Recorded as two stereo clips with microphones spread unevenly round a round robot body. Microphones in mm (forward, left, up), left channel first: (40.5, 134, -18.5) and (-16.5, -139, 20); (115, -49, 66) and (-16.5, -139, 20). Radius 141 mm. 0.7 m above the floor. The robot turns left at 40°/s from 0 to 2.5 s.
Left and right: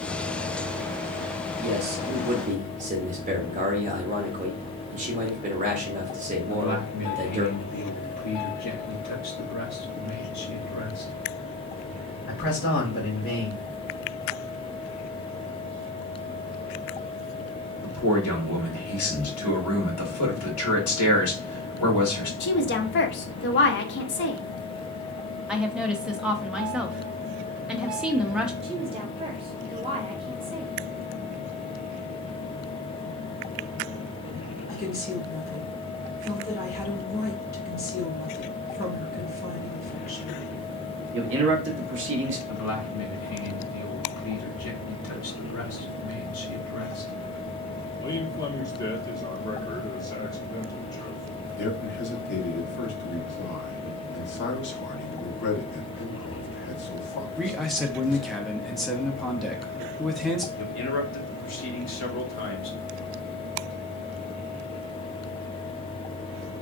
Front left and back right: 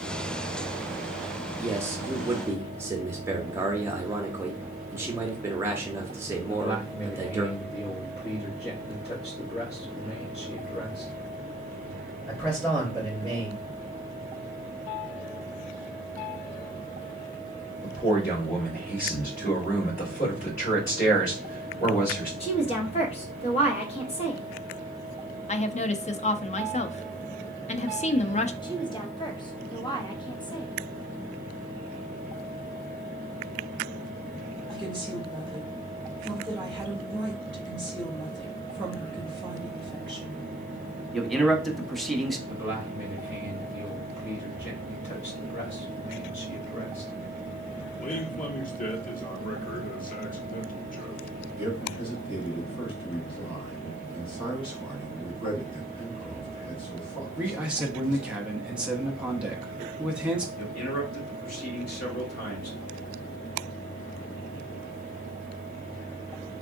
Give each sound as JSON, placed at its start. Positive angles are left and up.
{"t": 1.6, "sound": "a man speaking", "azimuth_deg": -120, "distance_m": 0.8}
{"t": 6.5, "sound": "a man speaking", "azimuth_deg": 90, "distance_m": 1.7}
{"t": 12.3, "sound": "a man speaking", "azimuth_deg": 120, "distance_m": 2.5}
{"t": 17.8, "sound": "a man speaking", "azimuth_deg": 85, "distance_m": 1.9}
{"t": 22.4, "sound": "a woman speaking", "azimuth_deg": 90, "distance_m": 0.7}
{"t": 25.5, "sound": "a woman speaking", "azimuth_deg": -5, "distance_m": 0.5}
{"t": 28.6, "sound": "a woman speaking", "azimuth_deg": -35, "distance_m": 1.1}
{"t": 34.7, "sound": "a woman speaking", "azimuth_deg": 130, "distance_m": 1.9}
{"t": 41.1, "sound": "a man speaking", "azimuth_deg": -75, "distance_m": 1.1}
{"t": 42.5, "sound": "a man speaking", "azimuth_deg": 95, "distance_m": 1.5}
{"t": 48.0, "sound": "a man speaking", "azimuth_deg": 15, "distance_m": 1.1}
{"t": 51.6, "sound": "a man speaking", "azimuth_deg": 100, "distance_m": 1.0}
{"t": 57.4, "sound": "a man speaking", "azimuth_deg": 160, "distance_m": 0.5}
{"t": 60.6, "sound": "a man speaking", "azimuth_deg": 60, "distance_m": 1.3}